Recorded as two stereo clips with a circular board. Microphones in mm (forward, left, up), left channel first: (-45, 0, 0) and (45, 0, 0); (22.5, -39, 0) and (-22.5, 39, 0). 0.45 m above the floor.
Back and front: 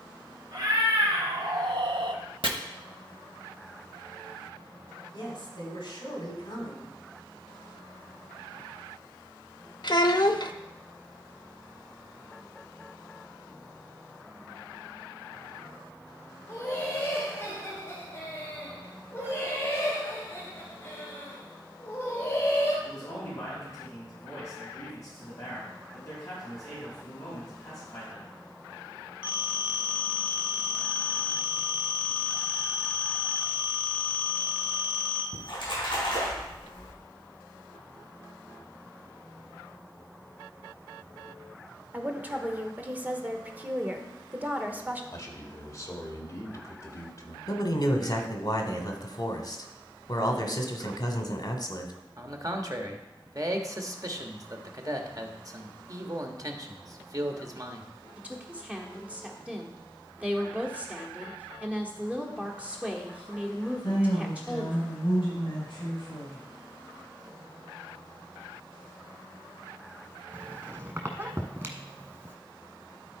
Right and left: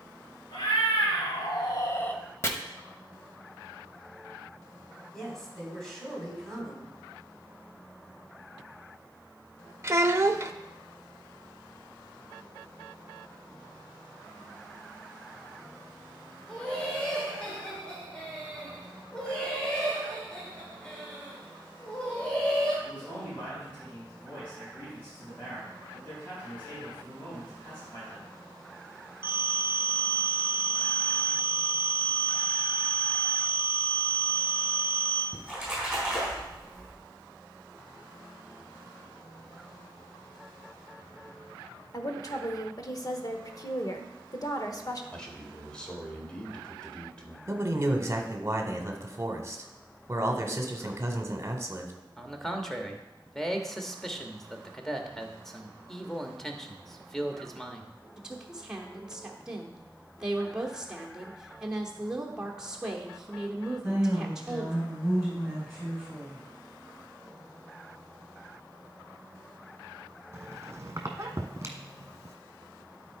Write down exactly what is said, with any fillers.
Yes, they were surely coming. Mommy? It was only by entertaining to voice their grievances to the Baron that their captain was able for the moment to pacify them. I wouldn't trouble you, but he says they're peculiar. The daughter especially. I should be very sorry indeed to put the Duke to... Nobody knew exactly why they had left the forest, where all their sisters and cousins and aunts lived. On the contrary, vague suspicions that the cadet had some evil intentions filled his mind. He took his hand and stepped in. They were both standing, and as the little bark swayed, he made a movement to catch hold of her.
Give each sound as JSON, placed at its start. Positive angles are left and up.
{"t": 0.5, "sound": "a cat meowing", "azimuth_deg": -45, "distance_m": 3.0}
{"t": 2.4, "sound": "chopping", "azimuth_deg": -5, "distance_m": 0.9}
{"t": 5.1, "sound": "a woman speaking", "azimuth_deg": -145, "distance_m": 3.0}
{"t": 9.8, "sound": "a child speaking", "azimuth_deg": 170, "distance_m": 0.7}
{"t": 16.5, "sound": "laughter", "azimuth_deg": -135, "distance_m": 1.5}
{"t": 22.9, "sound": "a man speaking", "azimuth_deg": -125, "distance_m": 4.0}
{"t": 29.2, "sound": "a phone ringing", "azimuth_deg": -75, "distance_m": 1.5}
{"t": 35.3, "sound": "a splash", "azimuth_deg": -155, "distance_m": 4.5}
{"t": 41.9, "sound": "a woman speaking", "azimuth_deg": -60, "distance_m": 1.0}
{"t": 45.1, "sound": "a man speaking", "azimuth_deg": -135, "distance_m": 1.7}
{"t": 47.5, "sound": "a man speaking", "azimuth_deg": 170, "distance_m": 1.3}
{"t": 52.2, "sound": "a man speaking", "azimuth_deg": 25, "distance_m": 1.1}
{"t": 58.2, "sound": "a woman speaking", "azimuth_deg": 50, "distance_m": 1.2}
{"t": 63.8, "sound": "a woman speaking", "azimuth_deg": -150, "distance_m": 4.5}
{"t": 70.3, "sound": "a squeak", "azimuth_deg": 60, "distance_m": 1.4}